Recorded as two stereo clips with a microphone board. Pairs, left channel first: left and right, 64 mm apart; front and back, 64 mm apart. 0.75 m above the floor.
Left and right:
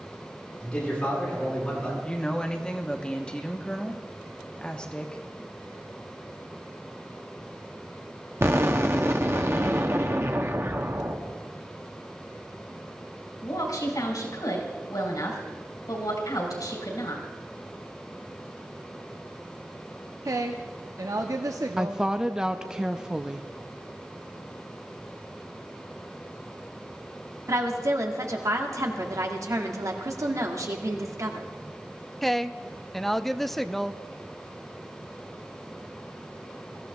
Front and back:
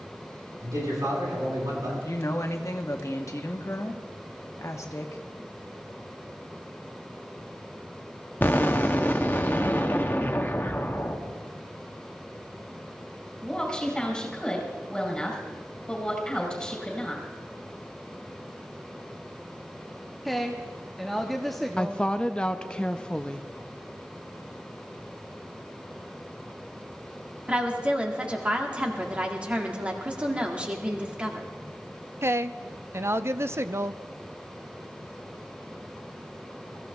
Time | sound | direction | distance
0.6 | a man speaking | 165° left | 9 m
2.0 | a woman speaking | 15° left | 1.1 m
8.4 | an explosion | 50° right | 1.2 m
13.4 | a woman speaking | 80° left | 4 m
20.2 | a woman speaking | 85° right | 0.9 m
21.8 | a woman speaking | 35° right | 0.6 m
27.5 | a woman speaking | 110° right | 1.9 m
32.2 | a woman speaking | 175° left | 0.6 m